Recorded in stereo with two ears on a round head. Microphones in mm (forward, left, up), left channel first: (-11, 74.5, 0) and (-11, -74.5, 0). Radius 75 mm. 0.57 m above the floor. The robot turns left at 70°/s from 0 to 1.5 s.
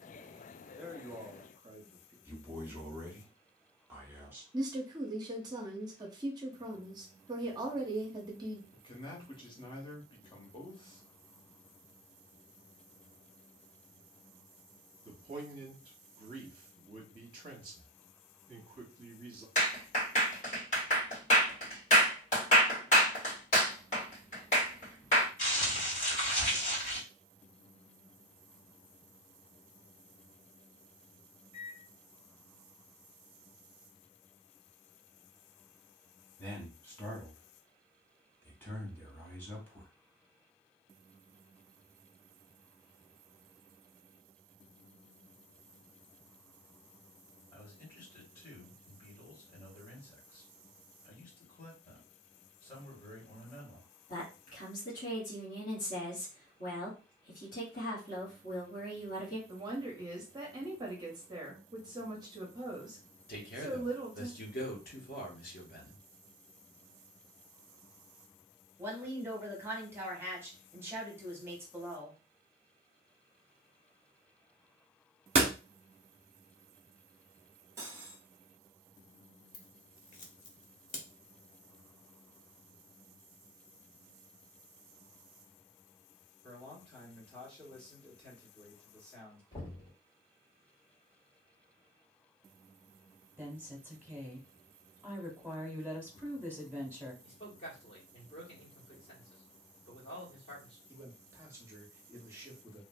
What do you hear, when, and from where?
0.8 s a man speaking: 5° right, 0.8 m; by 2.1 s 60° right, 0.8 m
2.2 s a man speaking: 15° right (ahead or behind), 1.0 m
4.5 s a woman speaking: 25° right (ahead or behind), 0.6 m
8.7 s a man speaking: 30° left (ahead or behind), 0.8 m
15.0 s a man speaking: 30° right (ahead or behind), 0.9 m
19.6 s a clap: 40° left (ahead or behind), 2 m
25.4 s crumpling: 50° left (ahead or behind), 2.5 m
31.5 s a microwave: 30° left (ahead or behind), 1.5 m
36.4 s a man speaking: 15° left (ahead or behind), 1.2 m
47.5 s a man speaking: 25° left (ahead or behind), 1.8 m
54.1 s a woman speaking: 50° left (ahead or behind), 1.7 m
59.5 s a woman speaking: 25° right (ahead or behind), 1.0 m
63.3 s a man speaking: 60° left (ahead or behind), 1.5 m
68.8 s a woman speaking: 15° right (ahead or behind), 1.0 m
75.3 s a door slam: 35° right (ahead or behind), 0.8 m
77.8 s cutlery clinking: 15° right (ahead or behind), 0.8 m
79.5 s scissors: 50° left (ahead or behind), 0.8 m
86.4 s a man speaking: 5° left (ahead or behind), 1.3 m
89.5 s knocking: 25° left (ahead or behind), 1.9 m
93.4 s a woman speaking: 10° right (ahead or behind), 0.7 m
97.2 s a man speaking: 30° left (ahead or behind), 1.7 m
100.9 s a man speaking: 15° right (ahead or behind), 0.8 m